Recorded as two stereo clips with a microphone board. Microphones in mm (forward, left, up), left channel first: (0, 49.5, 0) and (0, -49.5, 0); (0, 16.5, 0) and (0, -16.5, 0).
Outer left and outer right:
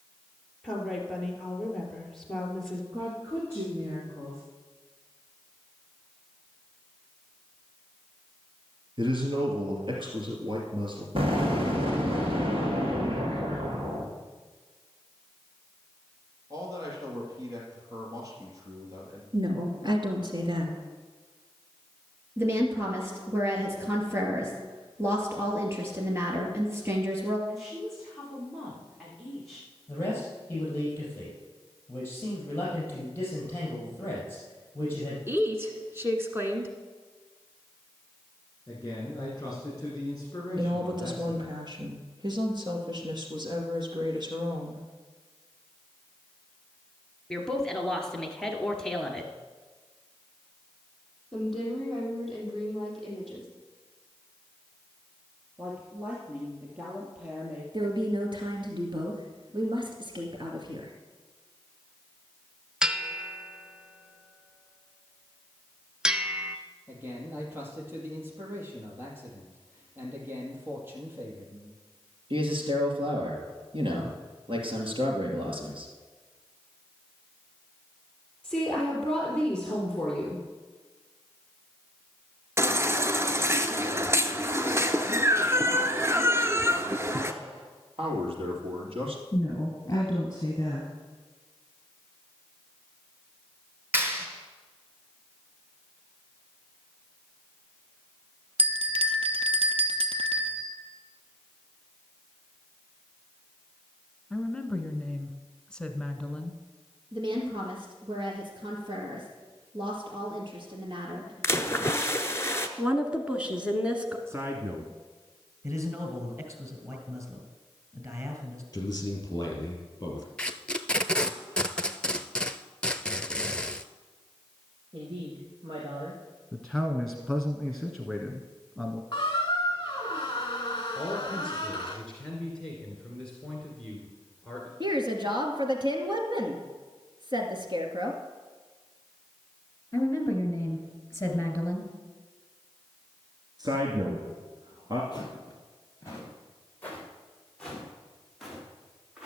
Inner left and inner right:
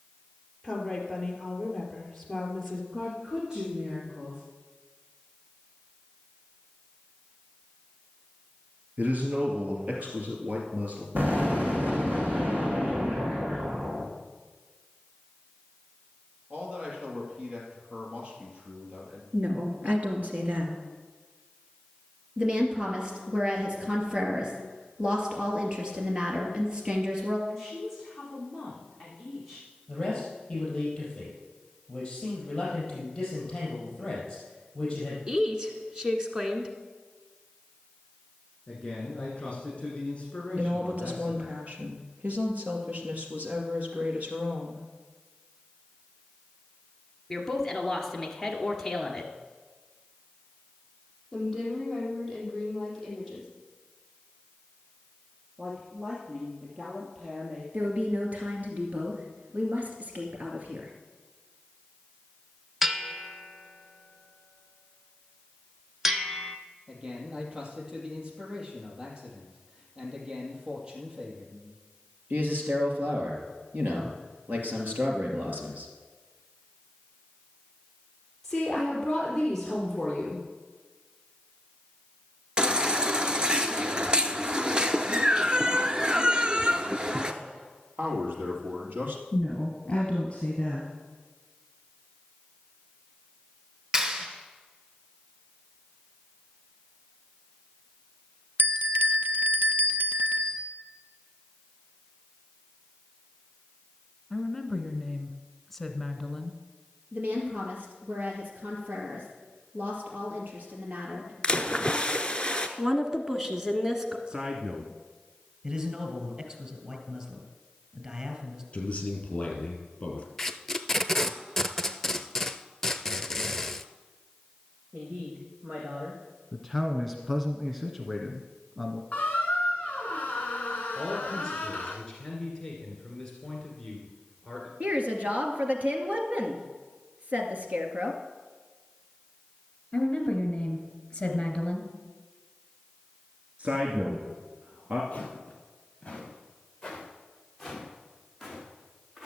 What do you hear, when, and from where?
0.6 s a woman speaking: 5° left (ahead or behind), 3 m
2.9 s a woman speaking: 20° right (ahead or behind), 5.5 m
9.0 s a man speaking: 55° right (ahead or behind), 2 m
11.2 s an explosion: 60° right (ahead or behind), 5 m
16.5 s a man speaking: 35° right (ahead or behind), 3.5 m
19.3 s a woman speaking: 50° right (ahead or behind), 2.5 m
22.4 s a woman speaking: 25° right (ahead or behind), 2 m
27.5 s a woman speaking: centre (ahead or behind), 7 m
29.9 s a man speaking: 20° left (ahead or behind), 4.5 m
35.3 s a woman speaking: 25° right (ahead or behind), 1.5 m
38.7 s a man speaking: 30° left (ahead or behind), 7 m
40.6 s a woman speaking: 45° right (ahead or behind), 2.5 m
47.3 s a woman speaking: 5° left (ahead or behind), 1.7 m
51.3 s a woman speaking: centre (ahead or behind), 5.5 m
55.6 s a woman speaking: 15° right (ahead or behind), 2.5 m
57.7 s a woman speaking: 50° right (ahead or behind), 2 m
62.8 s a bell: 10° right (ahead or behind), 0.9 m
66.9 s a man speaking: 25° right (ahead or behind), 3 m
72.3 s a man speaking: 60° right (ahead or behind), 3 m
78.4 s a woman speaking: 10° left (ahead or behind), 3 m
82.6 s a baby crying: 25° right (ahead or behind), 0.7 m
88.0 s a man speaking: 70° right (ahead or behind), 3 m
89.3 s a woman speaking: 35° left (ahead or behind), 2.5 m
93.9 s a clap: 20° right (ahead or behind), 1.6 m
98.6 s a bell: 65° right (ahead or behind), 0.8 m
104.3 s a woman speaking: 10° left (ahead or behind), 1.1 m
107.1 s a woman speaking: 55° right (ahead or behind), 2.5 m
111.4 s a splash: 25° left (ahead or behind), 0.9 m
112.8 s a woman speaking: 10° right (ahead or behind), 1.4 m
114.3 s a man speaking: 25° right (ahead or behind), 1.3 m
115.6 s a man speaking: 30° right (ahead or behind), 2.5 m
118.7 s a man speaking: 35° left (ahead or behind), 3 m
120.4 s tape being pulled: 10° left (ahead or behind), 0.6 m
124.9 s a woman speaking: 60° right (ahead or behind), 4.5 m
126.5 s a man speaking: centre (ahead or behind), 1.5 m
129.1 s a squeak: 40° left (ahead or behind), 2.5 m
130.9 s a man speaking: 10° left (ahead or behind), 2 m
134.8 s a woman speaking: 50° right (ahead or behind), 1.9 m
139.9 s a woman speaking: 25° left (ahead or behind), 2 m
143.6 s a man speaking: 40° right (ahead or behind), 1.8 m
145.1 s footsteps: 40° left (ahead or behind), 4 m; by 149.2 s 10° right (ahead or behind), 5 m